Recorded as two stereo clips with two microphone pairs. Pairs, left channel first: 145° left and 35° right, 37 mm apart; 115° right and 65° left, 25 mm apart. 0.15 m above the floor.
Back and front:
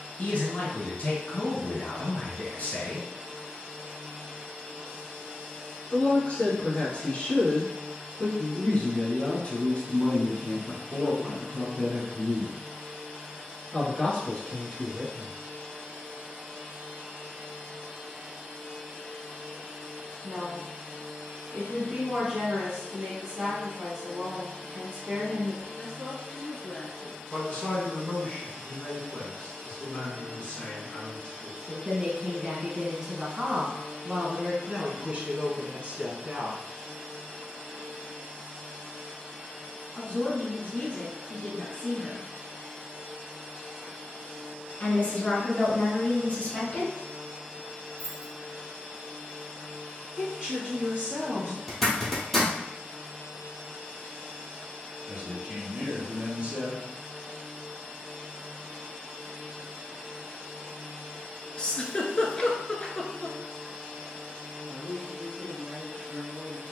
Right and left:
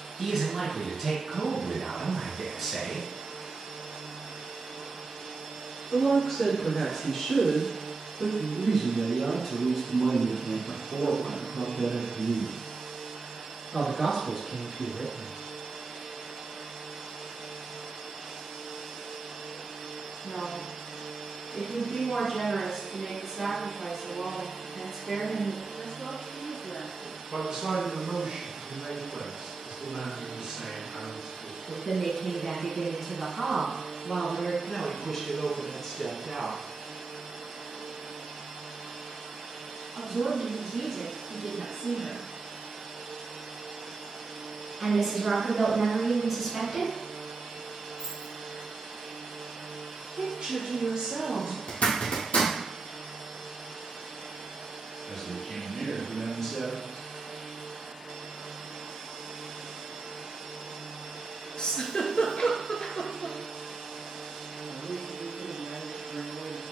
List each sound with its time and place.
0.2 s a man speaking: 150° left, 1.5 m
5.9 s a woman speaking: 170° left, 1.4 m
8.4 s a man speaking: 165° left, 1.2 m
13.7 s a man speaking: 170° left, 1.6 m
20.2 s a woman speaking: 40° right, 1.6 m
25.8 s a woman speaking: 140° right, 2.0 m
27.3 s a man speaking: 110° left, 1.6 m
31.9 s a woman speaking: 60° right, 1.1 m
34.7 s a man speaking: 55° right, 1.2 m
40.0 s a woman speaking: 160° left, 1.2 m
44.8 s a woman speaking: 150° left, 1.5 m
48.0 s keys jangling: 20° left, 1.3 m
50.2 s a woman speaking: 25° left, 1.9 m
51.7 s a zipper: 120° right, 1.6 m
55.1 s a man speaking: 35° right, 1.6 m
61.6 s a giggle: 145° right, 0.6 m
64.7 s a man speaking: 130° right, 1.2 m